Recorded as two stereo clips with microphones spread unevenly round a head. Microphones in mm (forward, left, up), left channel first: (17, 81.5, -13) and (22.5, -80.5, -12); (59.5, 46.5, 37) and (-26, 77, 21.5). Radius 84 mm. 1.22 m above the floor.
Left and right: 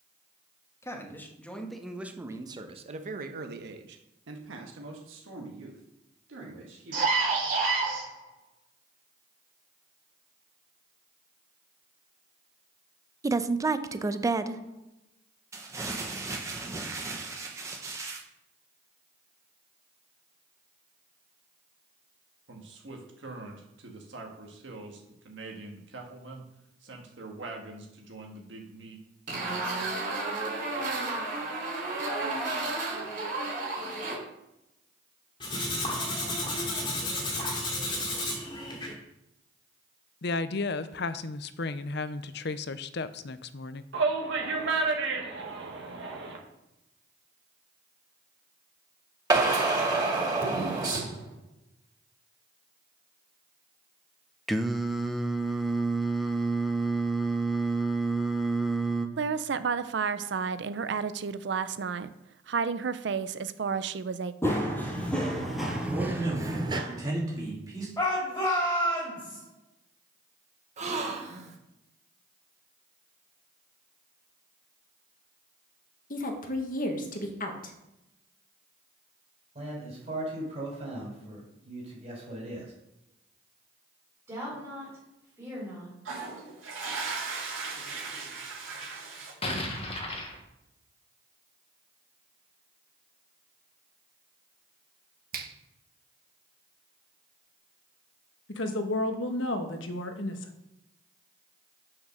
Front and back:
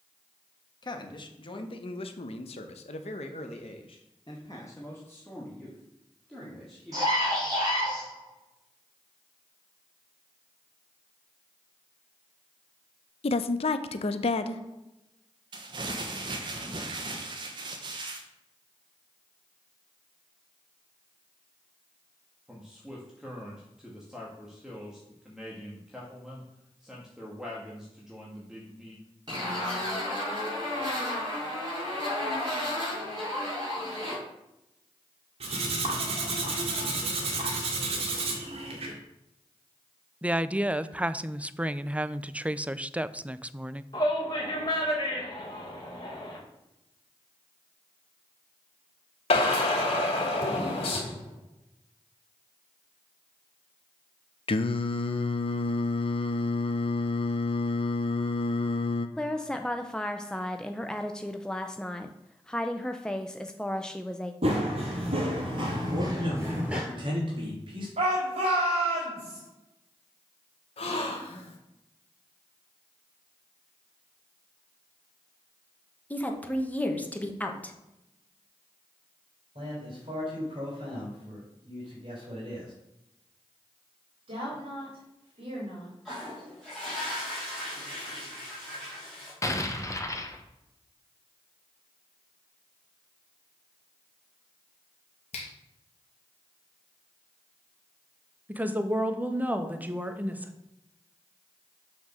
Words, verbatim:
Cavendish joined the English Marine Service at a very early age and passed a most stormy youth, during which he He doesn't like to go to bed. From Swift Current to the Cypress Hills, Canadian cattlemen sent their wagons to join the big meat. The idea of passing the spring and having to trace our steps next morning. Oh, the humanities! Clara sat by the fireside in her attitude of last night, hiding her face as far as she was able. Warden of pretended to be peaceful. Advance! He's had three years to be out. Plan is far too profound for you to guess what it is. Doubt not, fear not. Because the world will know that you are innocent.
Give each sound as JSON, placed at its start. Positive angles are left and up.
{"t": 0.8, "sound": "a man speaking", "azimuth_deg": 20, "distance_m": 1.6}
{"t": 6.9, "sound": "a scream", "azimuth_deg": -135, "distance_m": 3.5}
{"t": 13.2, "sound": "a woman speaking", "azimuth_deg": -15, "distance_m": 0.6}
{"t": 15.5, "sound": "crumpling", "azimuth_deg": -160, "distance_m": 1.0}
{"t": 22.5, "sound": "a man speaking", "azimuth_deg": -115, "distance_m": 2.0}
{"t": 29.3, "sound": "a zipper", "azimuth_deg": -130, "distance_m": 4.0}
{"t": 35.4, "sound": "cutlery clinking", "azimuth_deg": 155, "distance_m": 1.9}
{"t": 40.2, "sound": "a woman speaking", "azimuth_deg": 90, "distance_m": 0.5}
{"t": 43.9, "sound": "a shout", "azimuth_deg": -80, "distance_m": 1.7}
{"t": 49.3, "sound": "a drill", "azimuth_deg": -20, "distance_m": 2.5}
{"t": 54.5, "sound": "singing", "azimuth_deg": 5, "distance_m": 0.7}
{"t": 59.2, "sound": "a woman speaking", "azimuth_deg": -105, "distance_m": 0.5}
{"t": 64.4, "sound": "running footsteps", "azimuth_deg": 165, "distance_m": 2.0}
{"t": 65.9, "sound": "a man speaking", "azimuth_deg": -160, "distance_m": 3.0}
{"t": 68.0, "sound": "a shout", "azimuth_deg": 165, "distance_m": 4.0}
{"t": 70.8, "sound": "a gasp", "azimuth_deg": -40, "distance_m": 1.4}
{"t": 76.1, "sound": "a woman speaking", "azimuth_deg": 55, "distance_m": 1.6}
{"t": 79.5, "sound": "a man speaking", "azimuth_deg": -145, "distance_m": 4.0}
{"t": 84.3, "sound": "a woman speaking", "azimuth_deg": -165, "distance_m": 3.5}
{"t": 86.0, "sound": "a toilet flushing", "azimuth_deg": -110, "distance_m": 3.0}
{"t": 89.4, "sound": "an explosion", "azimuth_deg": 40, "distance_m": 1.3}
{"t": 95.3, "sound": "a finger snap", "azimuth_deg": -55, "distance_m": 1.2}
{"t": 98.5, "sound": "a woman speaking", "azimuth_deg": 90, "distance_m": 1.2}